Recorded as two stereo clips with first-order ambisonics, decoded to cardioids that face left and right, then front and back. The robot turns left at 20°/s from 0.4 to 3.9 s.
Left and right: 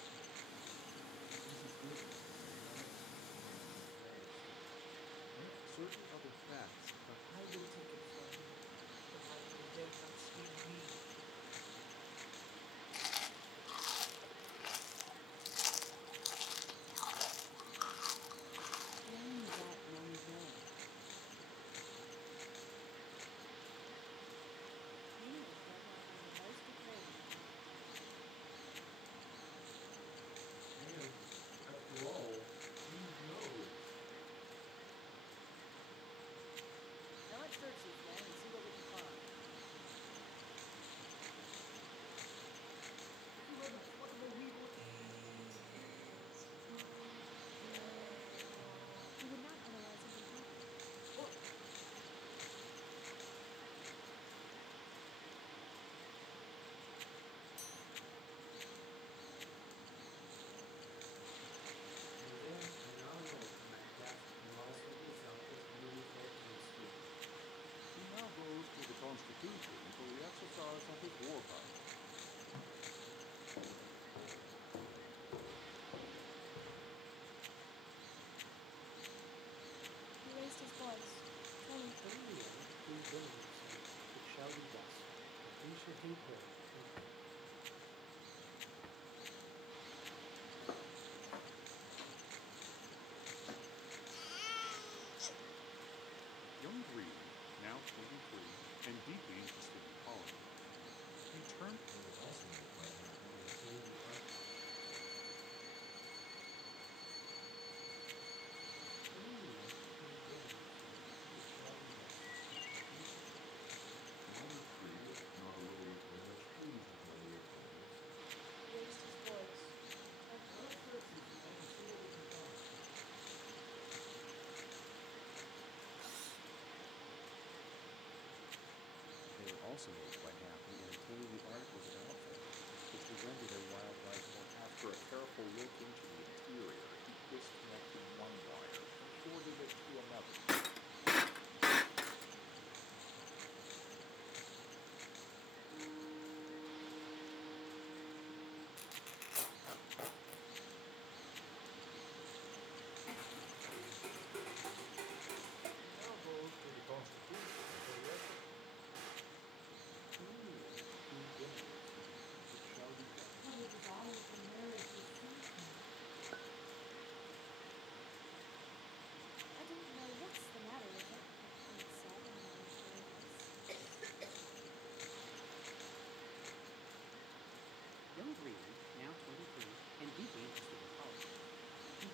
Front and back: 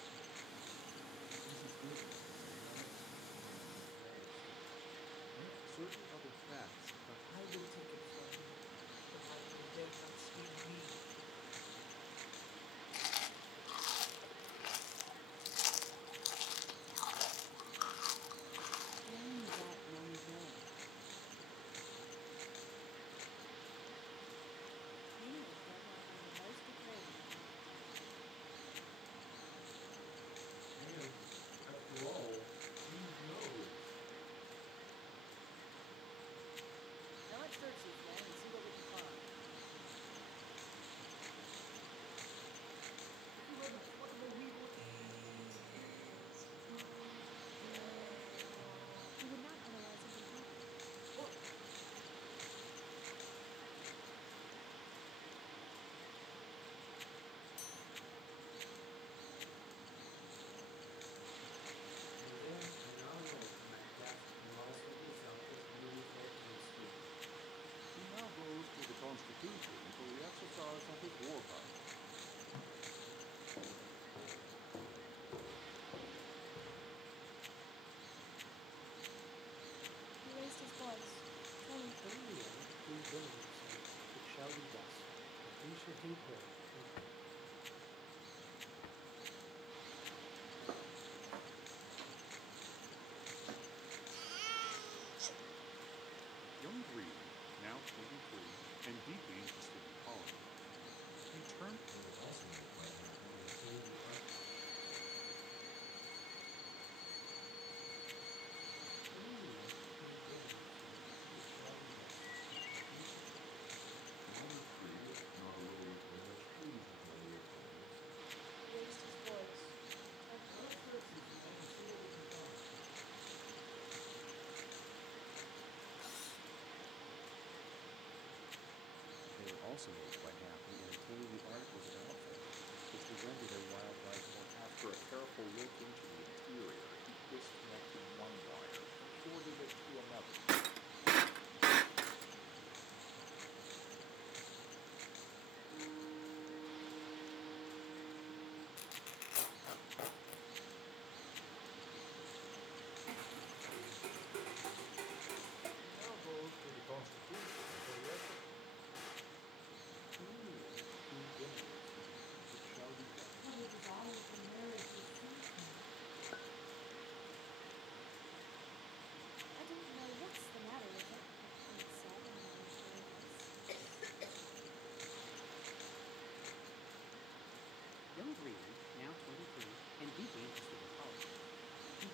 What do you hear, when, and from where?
1.5 s a man speaking: 140° right, 4.5 m; by 5.6 s 170° left, 4.5 m
5.7 s a man speaking: 85° left, 1.3 m
7.3 s a woman speaking: 35° right, 2 m
12.9 s chewing: 25° left, 0.7 m
19.1 s a woman speaking: 110° left, 0.8 m
25.2 s a woman speaking: 55° right, 1.2 m
30.8 s a man speaking: 25° left, 6 m
37.3 s a man speaking: 165° left, 0.9 m
43.4 s a man speaking: 150° left, 5.5 m
44.8 s a guitar: 140° right, 0.6 m
49.2 s a woman speaking: 165° left, 0.6 m
51.2 s a shout: 130° left, 1.5 m
57.6 s a chime: 20° left, 4.5 m
62.2 s a man speaking: 15° left, 7 m
68.0 s a man speaking: 125° left, 1.1 m
72.2 s tape being pulled: 20° left, 3 m
73.6 s footsteps: 80° left, 2.5 m; by 77.0 s 55° left, 4 m
80.2 s a woman speaking: 65° left, 0.8 m
82.0 s a man speaking: 105° right, 1.5 m
87.0 s a drawer: 5° right, 1.1 m
90.6 s footsteps: 135° left, 5 m; by 93.6 s 170° left, 3 m
94.1 s a baby crying: 155° left, 1.0 m
96.6 s a man speaking: 105° left, 0.8 m
101.9 s a man speaking: 5° right, 6.5 m
104.3 s a violin: 15° left, 8.5 m
109.1 s a man speaking: 15° left, 6.5 m
112.2 s a bird: 30° left, 1.1 m
114.3 s a man speaking: 20° left, 4.5 m
116.1 s a man speaking: 135° left, 3 m
118.6 s a woman speaking: 140° right, 3 m
120.5 s a man speaking: 5° right, 9.5 m
126.0 s cutlery clinking: 60° right, 1.0 m
129.3 s a man speaking: 160° left, 0.7 m
134.6 s a man speaking: 55° left, 1.1 m
140.5 s breaking glass: 170° left, 0.7 m
145.7 s a flute: 135° right, 1.1 m
148.8 s tearing paper: 5° left, 2.5 m
153.1 s footsteps: 170° left, 2.5 m; by 155.7 s 120° right, 1.9 m
155.8 s a man speaking: 90° right, 2.0 m
157.3 s a gunshot: 70° right, 1.4 m
160.2 s a man speaking: 70° right, 1.7 m
163.4 s a woman speaking: 10° left, 5 m
166.3 s a clink: 55° right, 0.9 m
169.6 s a woman speaking: 170° right, 1.5 m
173.7 s a cough: 10° right, 2.5 m
178.1 s a man speaking: 55° right, 0.8 m